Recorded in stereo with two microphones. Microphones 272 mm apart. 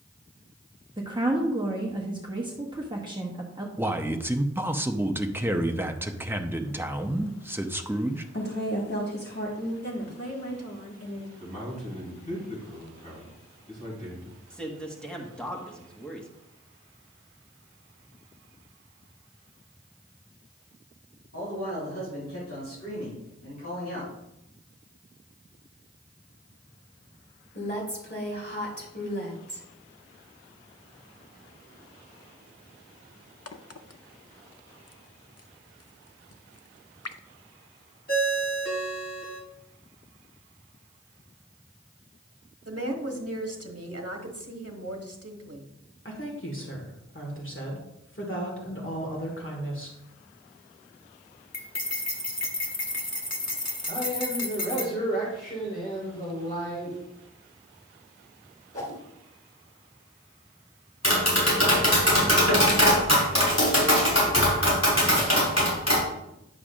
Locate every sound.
1.0 s a woman speaking: 15° right (ahead or behind), 1.0 m
3.8 s a man speaking: 10° right (ahead or behind), 0.6 m
8.3 s a woman speaking: 40° left (ahead or behind), 1.1 m
9.8 s a woman speaking: 65° left (ahead or behind), 1.9 m
11.4 s a man speaking: 30° left (ahead or behind), 4.5 m
14.5 s a man speaking: 5° left (ahead or behind), 1.2 m
21.3 s a man speaking: 65° left (ahead or behind), 4.5 m
27.6 s a woman speaking: 40° left (ahead or behind), 3 m
33.5 s a crack: 65° left (ahead or behind), 0.5 m
38.1 s a ringtone: 35° left (ahead or behind), 3 m
42.6 s a woman speaking: 60° right (ahead or behind), 1.4 m
46.0 s a woman speaking: 45° left (ahead or behind), 1.8 m
51.5 s cutlery clinking: 70° left (ahead or behind), 1.0 m
53.9 s a man speaking: 30° left (ahead or behind), 2.5 m
58.7 s a whoosh: 65° left (ahead or behind), 1.6 m
61.0 s tapping: 70° left (ahead or behind), 3.5 m